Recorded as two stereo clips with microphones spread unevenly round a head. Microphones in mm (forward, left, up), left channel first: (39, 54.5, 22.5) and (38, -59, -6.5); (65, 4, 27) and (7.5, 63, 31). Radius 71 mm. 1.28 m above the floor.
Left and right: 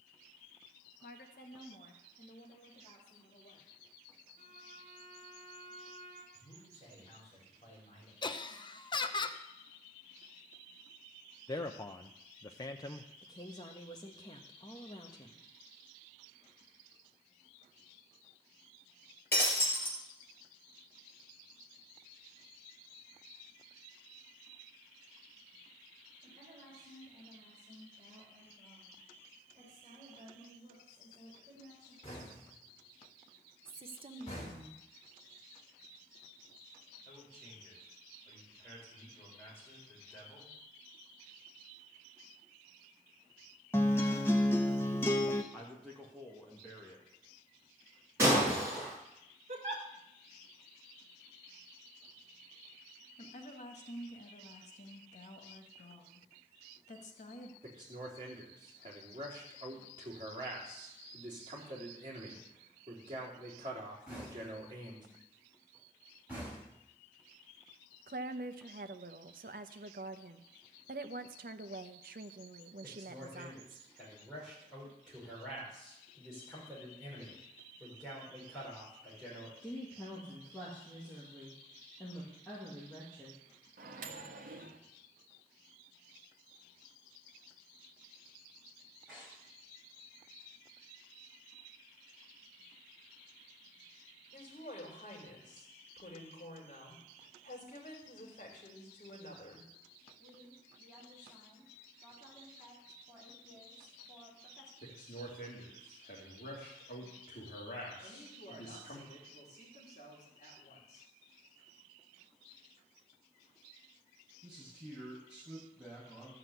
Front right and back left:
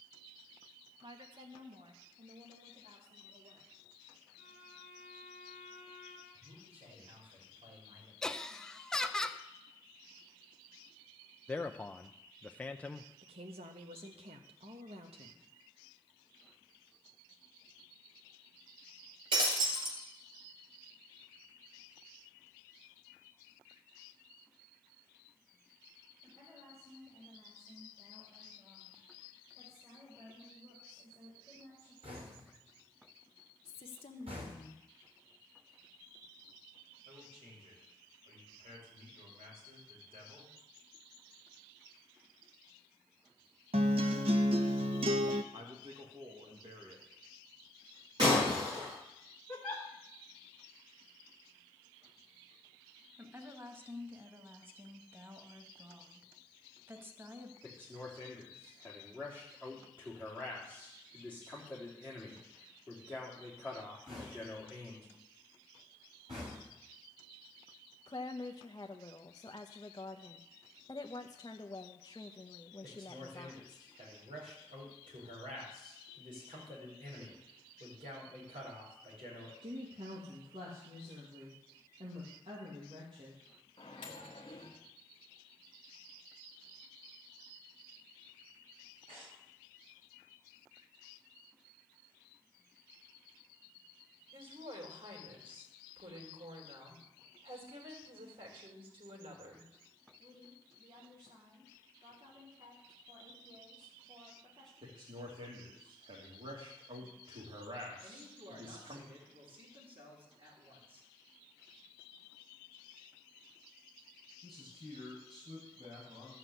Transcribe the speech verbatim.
Margaret said no more, and the woman went about some other work. Who said Mouse was playing my game? Thereupon, the phantom... The king's army was encamped all around him. System nine. I will change it. Are you prepared to meet your master, the devil? I will dig a hole and bury it. From everlasting to everlasting, thou art God. That thy six Northenders, having rushed out to harass the discomfited enemy, were gallantly cut off by General Ames. Clara moved her head a little so as to regard him, but at once turned away shrinkingly when she met his eyes. Having rushed out to harass the discomfited enemy, were gallantly cut off by General. Jimmy Pendleton flushed miserably and looked utterly wretched. His Royal Highness, put in Coronel, has given his affections to another. We, the undersigned, brought out in fact for eight years for profession. Six Northenders, having rushed out to harass. Any who are not seated will seat themselves at once. Missus Teeter slipped back on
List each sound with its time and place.
1.0 s a woman speaking: 105° left, 1.4 m; by 3.8 s 145° left, 4 m
4.4 s a violin: 140° left, 3 m
6.3 s a man speaking: 140° left, 4.5 m
8.2 s laughter: 35° left, 0.9 m
11.5 s a man speaking: 25° left, 0.7 m
13.2 s a woman speaking: 150° left, 1.2 m
19.3 s breaking glass: 150° left, 2.0 m
26.2 s a woman speaking: 155° right, 4.5 m
32.0 s knocking: 150° left, 4.5 m
33.6 s a woman speaking: 50° right, 1.2 m
37.0 s a man speaking: 170° left, 6 m
43.7 s a guitar: 155° left, 0.7 m
45.5 s a man speaking: 175° left, 2.5 m
48.2 s breaking glass: 165° right, 7 m
49.5 s a giggle: 125° right, 2 m
53.2 s a woman speaking: 70° left, 1.8 m
57.6 s a man speaking: 150° right, 3.5 m
64.1 s knocking: 175° right, 5.5 m
68.1 s a woman speaking: 110° right, 0.9 m
72.8 s a man speaking: straight behind, 5.5 m
79.6 s a woman speaking: 175° left, 2 m
83.8 s a microwave: 100° right, 1.2 m
89.1 s tearing paper: 175° right, 7 m
94.3 s a woman speaking: 125° left, 4 m
100.2 s a woman speaking: 170° right, 3.5 m
104.8 s a man speaking: 120° left, 3 m
108.0 s a woman speaking: 135° left, 4 m
114.4 s a man speaking: straight behind, 6.5 m